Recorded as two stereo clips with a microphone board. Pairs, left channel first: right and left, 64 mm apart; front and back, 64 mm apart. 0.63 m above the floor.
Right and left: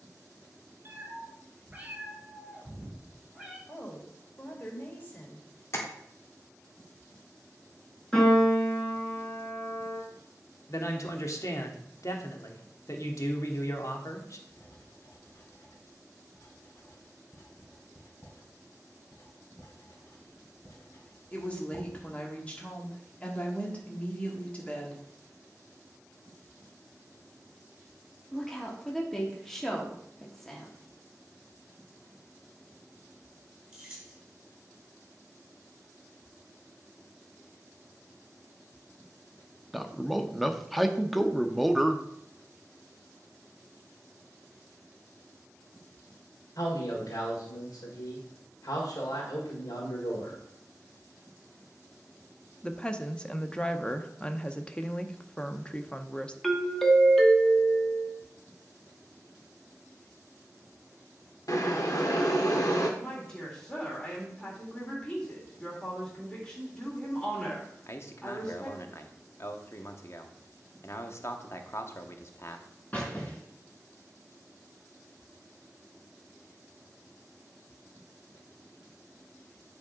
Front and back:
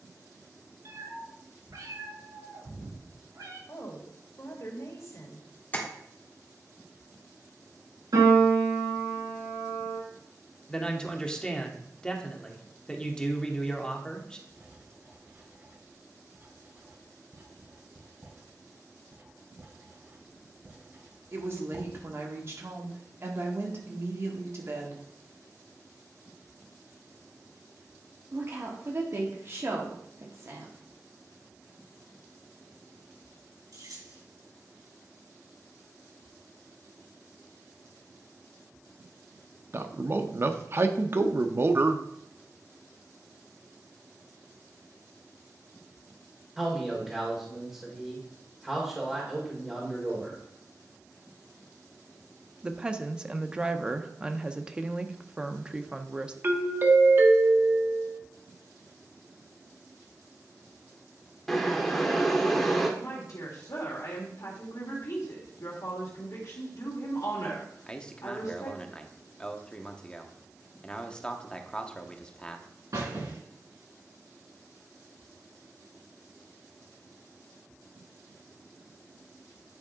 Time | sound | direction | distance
0.8 | a cat meowing | 140° left | 1.6 m
3.7 | a woman speaking | 35° right | 2 m
5.7 | tapping | 55° right | 1.8 m
8.1 | a piano | 170° right | 4.5 m
10.7 | a man speaking | 75° right | 1.2 m
14.5 | writing | 120° right | 2.5 m
21.3 | a woman speaking | 150° right | 1.6 m
28.3 | a woman speaking | 170° right | 1.3 m
33.7 | keys jangling | 170° left | 3 m
39.7 | a man speaking | straight behind | 0.7 m
46.6 | a man speaking | 95° right | 1.8 m
52.6 | a woman speaking | 130° right | 0.6 m
56.4 | a doorbell | 170° right | 1.3 m
61.5 | boiling | 85° right | 1.3 m
63.0 | a woman speaking | 15° right | 2 m
67.9 | a man speaking | 70° right | 0.9 m
72.9 | a squeak | 155° right | 4.5 m